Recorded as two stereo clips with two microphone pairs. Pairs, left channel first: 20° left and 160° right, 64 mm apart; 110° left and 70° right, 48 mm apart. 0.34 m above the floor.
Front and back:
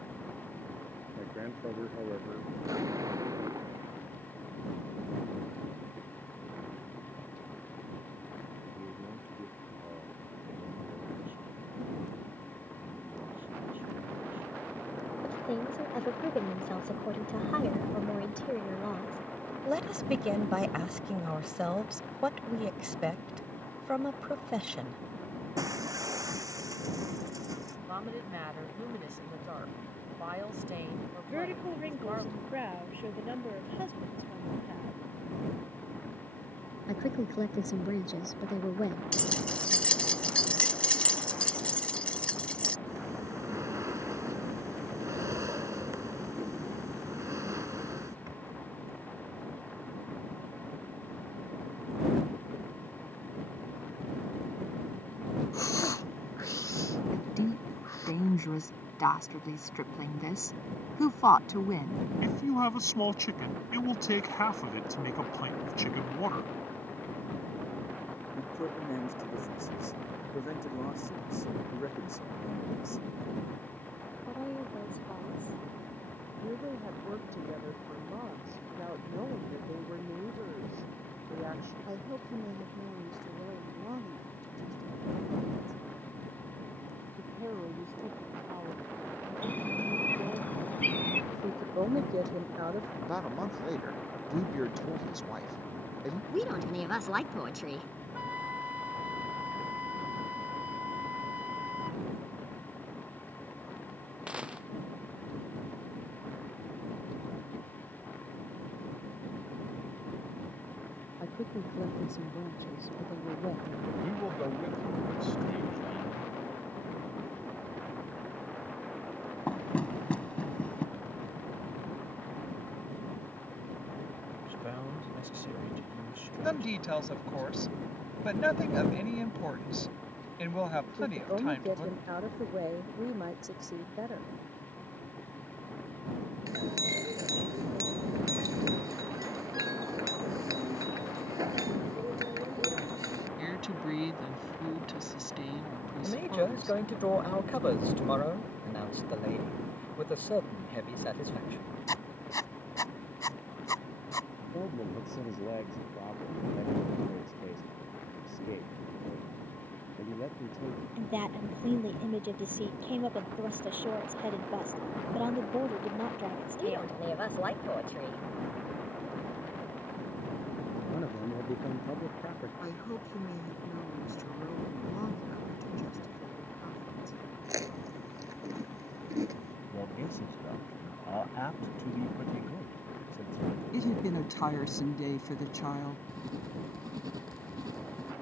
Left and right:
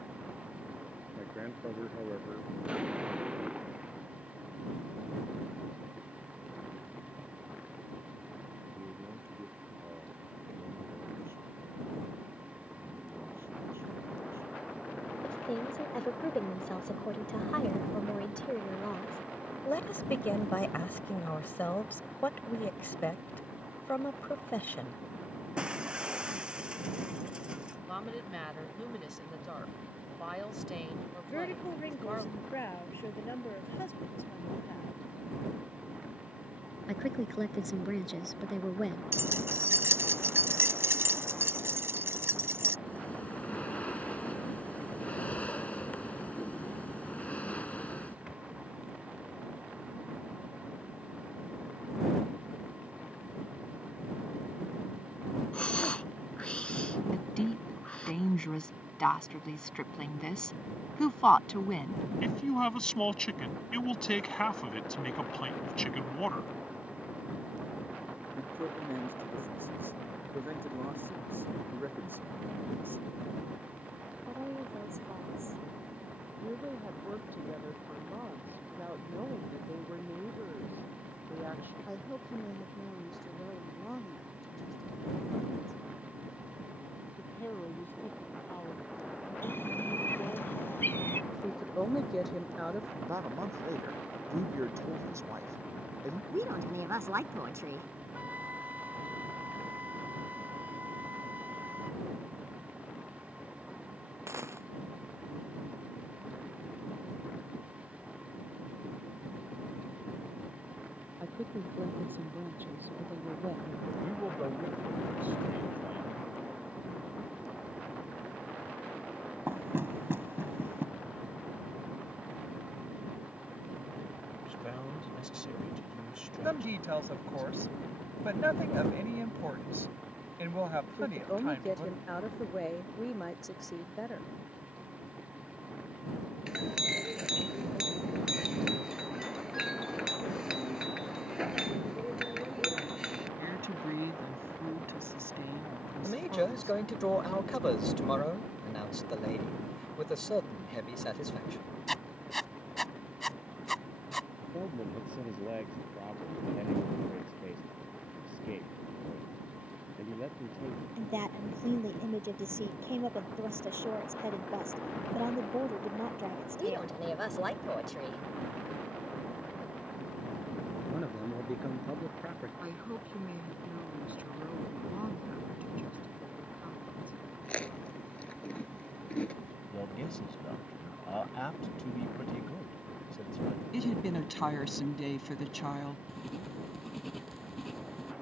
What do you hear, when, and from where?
1.2 s a man speaking: 120° right
2.6 s an explosion: 135° right
8.7 s a man speaking: 100° right
15.2 s a woman speaking: 70° left
19.6 s a woman speaking: 130° left
25.6 s breaking glass: 140° right
27.9 s a woman speaking: 145° right
31.3 s a woman speaking: 140° left
36.9 s a woman speaking: 20° left
39.1 s keys jangling: 50° right
42.9 s breathing: 170° left
48.3 s a rattle: 140° right
55.5 s breathing: 50° left
57.1 s a woman speaking: 40° left
62.2 s a man speaking: 40° left
68.4 s a man speaking: 25° right
74.3 s a woman speaking: 45° right
76.4 s a woman speaking: 115° right
81.9 s a woman speaking: 165° right
87.2 s a woman speaking: 160° left
89.4 s a bird: 80° left
91.3 s a woman speaking: 155° right
93.0 s a man speaking: 75° right
96.3 s a woman speaking: 75° right
98.2 s a flute: 105° right
104.3 s a dropped coin: 90° right
111.2 s a woman speaking: 25° right
114.0 s a man speaking: 55° right
119.5 s knocking: 45° right
124.3 s a man speaking: 130° right
126.4 s a woman speaking: 55° right
130.9 s a woman speaking: 165° right
136.5 s a clink: 145° right
143.4 s a woman speaking: 80° right
146.0 s a man speaking: 45° left
151.9 s writing: 30° left
154.5 s a man speaking: 10° right
161.0 s a woman speaking: 100° right
166.6 s a woman speaking: 30° left
170.8 s a man speaking: 10° left
172.6 s a woman speaking: 15° right
177.4 s chewing: 175° left
179.7 s a man speaking: 45° left
183.7 s a woman speaking: 20° left
186.1 s writing: 160° right